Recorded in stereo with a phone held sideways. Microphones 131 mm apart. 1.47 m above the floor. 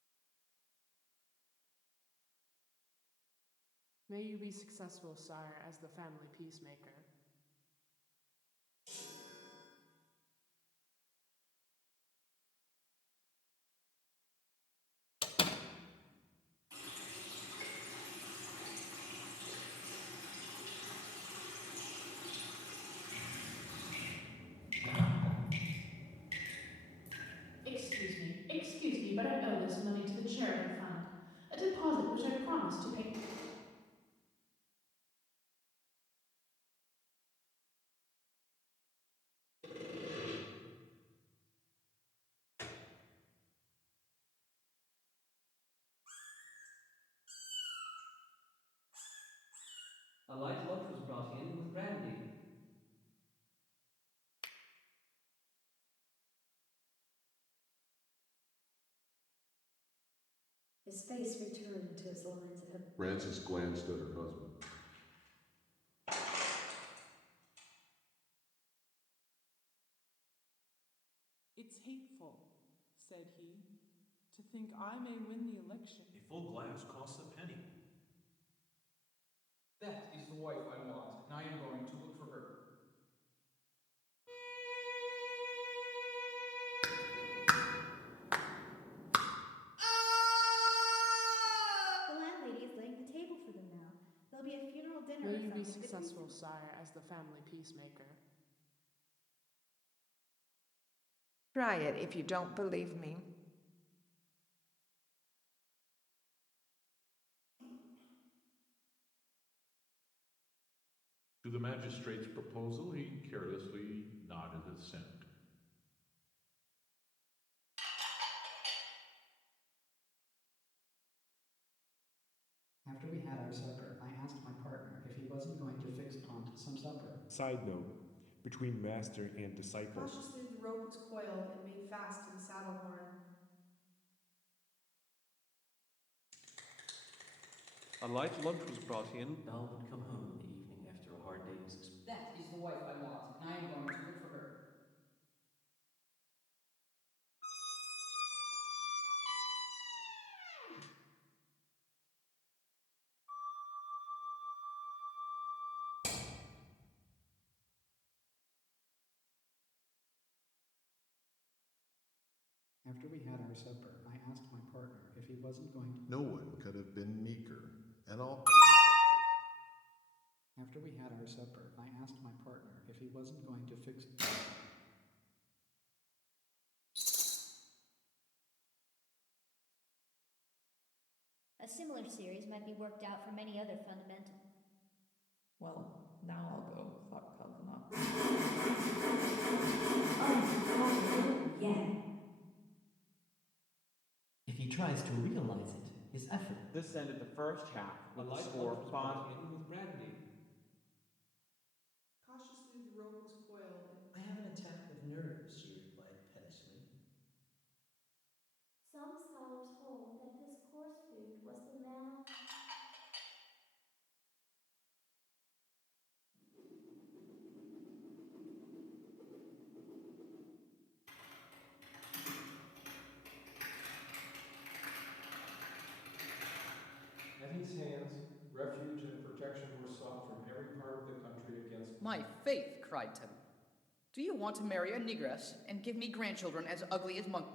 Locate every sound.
4.1 s a woman speaking: 30° right (ahead or behind), 0.6 m
8.9 s a chime: 65° right (ahead or behind), 5 m
15.2 s a door slam: 45° left (ahead or behind), 0.5 m
16.7 s a running tap: 30° right (ahead or behind), 6 m
23.1 s dripping: 60° right (ahead or behind), 6 m
27.6 s a woman speaking: 55° right (ahead or behind), 3 m
33.1 s a gunshot: 65° right (ahead or behind), 3.5 m
39.6 s sawing: 85° right, 3.5 m
42.6 s a gunshot: 20° left (ahead or behind), 0.8 m
46.1 s a cat meowing: 50° right (ahead or behind), 2.5 m
50.3 s a man speaking: 55° right (ahead or behind), 2 m
54.4 s a finger snap: 40° left (ahead or behind), 0.6 m
60.9 s a woman speaking: 70° right (ahead or behind), 3 m
63.0 s a man speaking: 25° right (ahead or behind), 1.1 m
64.6 s crushing: 70° right (ahead or behind), 3.5 m
71.6 s a woman speaking: 40° left (ahead or behind), 0.8 m
76.1 s a man speaking: 5° right (ahead or behind), 1.8 m
79.8 s a man speaking: 10° right (ahead or behind), 5 m
84.3 s a violin: 10° left (ahead or behind), 0.8 m
86.8 s a clap: 10° right (ahead or behind), 0.8 m
89.8 s a scream: 80° right, 2 m
92.1 s a woman speaking: 80° left, 0.9 m
95.2 s a woman speaking: 30° right (ahead or behind), 0.6 m
101.5 s a woman speaking: centre (ahead or behind), 0.5 m
107.6 s a splash: 80° right, 5 m
111.4 s a man speaking: 10° right (ahead or behind), 1.4 m
117.8 s dishes clattering: 60° right (ahead or behind), 2 m
122.8 s a man speaking: 50° right (ahead or behind), 5.5 m
127.3 s a man speaking: 65° left (ahead or behind), 0.6 m
129.9 s a woman speaking: 10° right (ahead or behind), 3.5 m
136.3 s a finger snap: 50° right (ahead or behind), 2 m
138.0 s a man speaking: centre (ahead or behind), 0.7 m
139.5 s a man speaking: 10° left (ahead or behind), 2.5 m
142.1 s a man speaking: 50° right (ahead or behind), 5.5 m
143.9 s dripping: 5° left (ahead or behind), 1.0 m
147.4 s a squeak: 55° left (ahead or behind), 0.5 m
153.3 s a flute: 5° right (ahead or behind), 0.9 m
156.0 s hammering: 70° right (ahead or behind), 3.5 m
162.8 s a man speaking: 80° left, 1.4 m
166.1 s a man speaking: 30° left (ahead or behind), 0.6 m
168.5 s an alarm: 5° right (ahead or behind), 3 m
170.6 s a man speaking: 50° right (ahead or behind), 0.9 m
174.2 s a crack: 40° right (ahead or behind), 2.5 m
176.9 s a rattle: 60° left (ahead or behind), 1.6 m
181.6 s a woman speaking: 70° right (ahead or behind), 0.8 m
185.6 s a woman speaking: 80° left, 1.1 m
187.9 s sawing: 20° right (ahead or behind), 3.5 m
190.2 s a woman speaking: 90° right, 4 m
194.5 s a man speaking: 45° left (ahead or behind), 1.2 m
196.7 s a woman speaking: 20° left (ahead or behind), 0.6 m
198.2 s a man speaking: 55° left (ahead or behind), 1.5 m
202.2 s a woman speaking: 65° right (ahead or behind), 3 m
204.1 s a man speaking: 45° left (ahead or behind), 1.7 m
208.8 s a woman speaking: 30° right (ahead or behind), 3.5 m
212.3 s dishes clattering: 15° right (ahead or behind), 1.8 m
216.3 s a whoosh: 15° right (ahead or behind), 4 m
221.1 s typing on a keyboard: 70° right (ahead or behind), 4 m
227.4 s a man speaking: 50° right (ahead or behind), 5.5 m
232.0 s a man speaking: centre (ahead or behind), 0.7 m